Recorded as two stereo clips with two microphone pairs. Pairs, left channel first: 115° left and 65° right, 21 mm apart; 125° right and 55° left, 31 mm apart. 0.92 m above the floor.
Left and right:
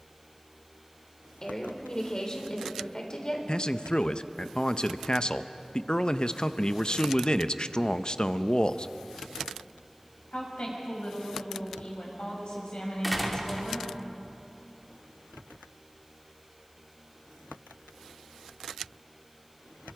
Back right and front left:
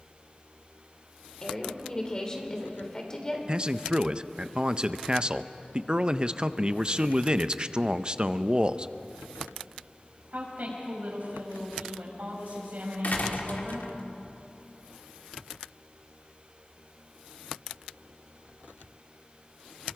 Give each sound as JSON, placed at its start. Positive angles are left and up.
{"t": 1.4, "sound": "a woman speaking", "azimuth_deg": 170, "distance_m": 3.0}
{"t": 3.5, "sound": "a man speaking", "azimuth_deg": 100, "distance_m": 0.6}
{"t": 10.3, "sound": "a woman speaking", "azimuth_deg": 85, "distance_m": 6.5}
{"t": 13.0, "sound": "a door slam", "azimuth_deg": -155, "distance_m": 1.9}